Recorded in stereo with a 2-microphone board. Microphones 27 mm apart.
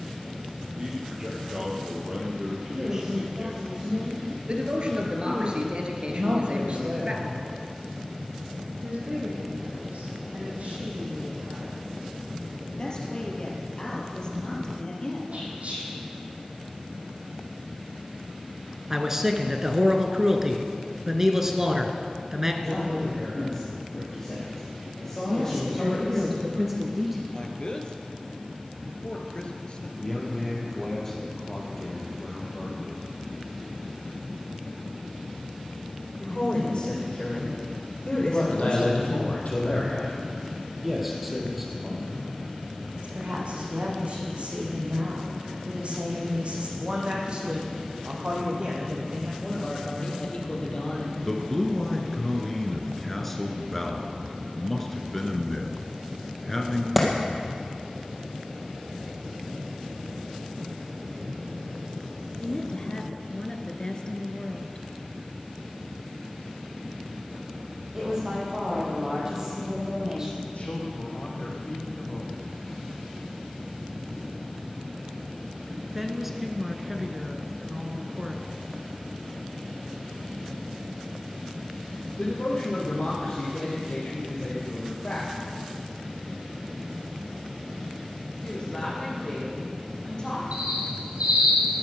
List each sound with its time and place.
0.8 s a man speaking: 20° right (ahead or behind), 3 m
2.5 s a woman speaking: 30° right (ahead or behind), 2.5 m
4.5 s a man speaking: 40° right (ahead or behind), 2.5 m
6.1 s a man speaking: 55° right (ahead or behind), 3.5 m
8.8 s a woman speaking: 65° right (ahead or behind), 4.5 m
12.7 s a woman speaking: 30° left (ahead or behind), 3 m
15.3 s whispering: 55° right (ahead or behind), 5 m
18.9 s a man speaking: 15° right (ahead or behind), 1.3 m
22.6 s a man speaking: 20° left (ahead or behind), 5.5 m
25.2 s a woman speaking: centre (ahead or behind), 1.9 m
27.3 s a man speaking: 40° left (ahead or behind), 1.7 m
30.0 s a man speaking: 20° left (ahead or behind), 3.5 m
36.2 s a woman speaking: 40° left (ahead or behind), 5.5 m
38.2 s a man speaking: 70° left (ahead or behind), 4.5 m
40.8 s a man speaking: 5° right (ahead or behind), 3.5 m
43.0 s a woman speaking: 50° right (ahead or behind), 5 m
46.8 s a man speaking: 35° right (ahead or behind), 4 m
49.4 s a man speaking: 35° left (ahead or behind), 3.5 m
51.2 s a man speaking: 10° left (ahead or behind), 1.4 m
57.0 s a clap: centre (ahead or behind), 2.5 m
62.4 s a woman speaking: 35° left (ahead or behind), 1.4 m
67.9 s a woman speaking: 20° right (ahead or behind), 4.5 m
70.5 s a man speaking: 60° left (ahead or behind), 5 m
76.0 s a woman speaking: 10° right (ahead or behind), 1.2 m
82.2 s a man speaking: 65° left (ahead or behind), 3.5 m
88.4 s a woman speaking: 35° left (ahead or behind), 6 m
90.5 s a bird: 60° right (ahead or behind), 2.5 m